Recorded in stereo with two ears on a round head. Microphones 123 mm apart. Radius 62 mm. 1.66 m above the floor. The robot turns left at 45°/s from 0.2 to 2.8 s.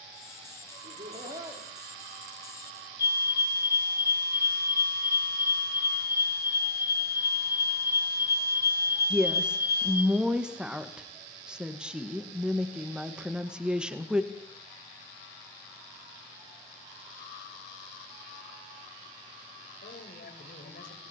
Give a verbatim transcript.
Yes, Moissart, said she, mimicking my pronunciation, which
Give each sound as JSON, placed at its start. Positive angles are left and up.
{"t": 0.8, "sound": "laughter", "azimuth_deg": -125, "distance_m": 4.0}
{"t": 3.0, "sound": "a fire alarm", "side_deg": 25, "distance_m": 5.0}
{"t": 9.1, "sound": "a woman speaking", "side_deg": -5, "distance_m": 2.0}
{"t": 19.8, "sound": "a man speaking", "side_deg": 75, "distance_m": 7.5}